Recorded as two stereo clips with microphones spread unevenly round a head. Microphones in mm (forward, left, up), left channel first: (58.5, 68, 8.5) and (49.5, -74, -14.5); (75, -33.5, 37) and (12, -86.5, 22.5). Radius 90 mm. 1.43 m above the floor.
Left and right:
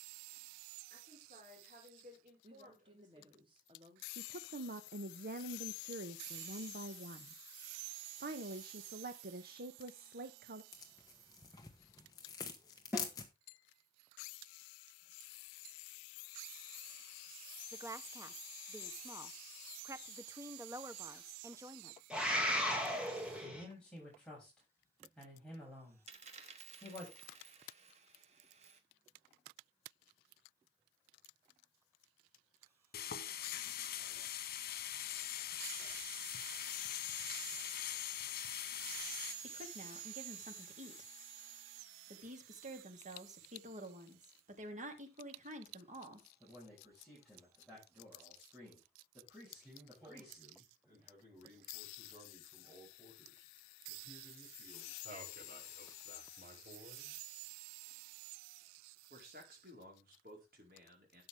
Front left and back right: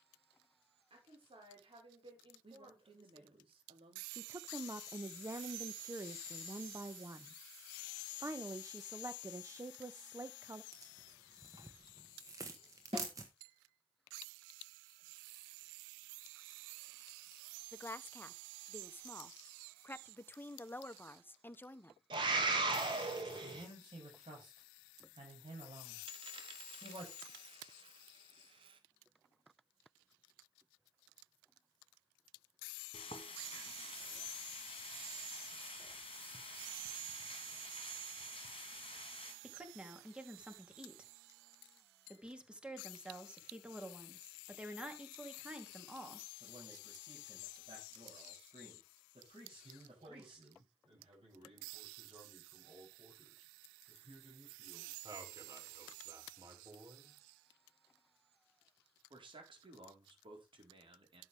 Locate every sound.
0.9 s a woman speaking: 140° right, 5 m
2.4 s a woman speaking: 160° right, 2.5 m
4.1 s a woman speaking: 85° right, 0.9 m
10.7 s tearing paper: 160° left, 1.2 m
12.9 s a snare drum: 175° right, 9 m
17.7 s a woman speaking: 25° right, 1.1 m
22.1 s a scream: 175° right, 2 m
23.4 s a man speaking: 170° left, 7.5 m
26.1 s a dropped coin: 145° right, 1.2 m
32.9 s frying: 95° left, 1.4 m
39.4 s a woman speaking: 65° right, 3.5 m
46.4 s a man speaking: straight behind, 8.5 m
49.5 s a man speaking: straight behind, 8 m
55.0 s a man speaking: 100° right, 5.5 m
59.1 s a man speaking: 135° right, 4.5 m